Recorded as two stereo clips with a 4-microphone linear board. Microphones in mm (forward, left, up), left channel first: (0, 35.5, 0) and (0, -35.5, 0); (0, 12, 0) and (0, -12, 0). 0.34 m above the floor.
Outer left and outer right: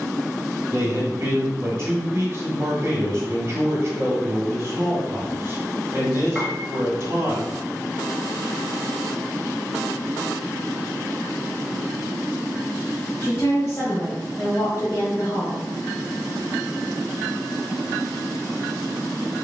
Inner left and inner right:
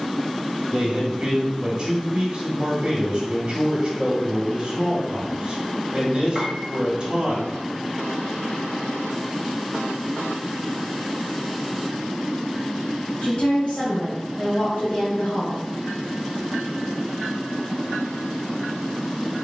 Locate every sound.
0.7 s a man speaking: 30° right (ahead or behind), 1.2 m
6.3 s a piano: centre (ahead or behind), 1.1 m
13.2 s a woman speaking: 35° left (ahead or behind), 1.5 m